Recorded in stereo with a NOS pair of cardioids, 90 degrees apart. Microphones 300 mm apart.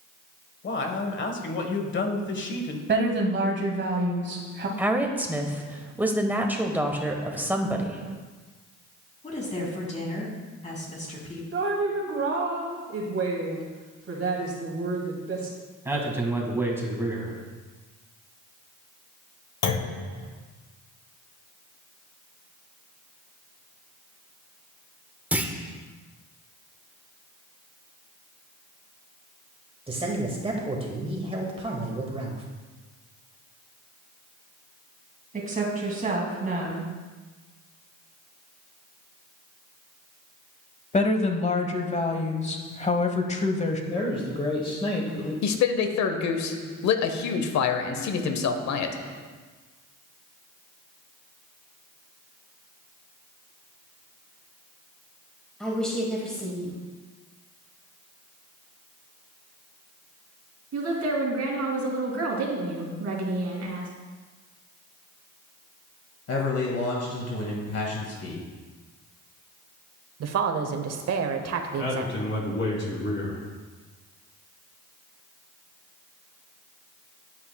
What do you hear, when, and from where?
0.6 s a man speaking: 40° left, 1.4 m
2.9 s a woman speaking: 40° right, 1.3 m
4.8 s a woman speaking: 5° right, 1.3 m
9.2 s a woman speaking: 25° left, 3 m
11.5 s a woman speaking: 50° right, 2.5 m
15.8 s a man speaking: 10° right, 2.0 m
19.6 s a clunk: 65° left, 1.2 m
25.3 s a clunk: 5° right, 0.7 m
29.9 s a man speaking: 20° right, 1.9 m
35.3 s a woman speaking: 25° right, 2.5 m
40.9 s a woman speaking: 25° left, 1.1 m
43.9 s a man speaking: 15° left, 1.1 m
45.4 s a man speaking: 65° left, 1.0 m
55.6 s a woman speaking: 5° left, 1.4 m
60.7 s a woman speaking: 55° right, 2.5 m
66.3 s a man speaking: 55° left, 2.0 m
70.2 s a woman speaking: 55° right, 0.9 m
71.8 s a man speaking: 40° left, 3 m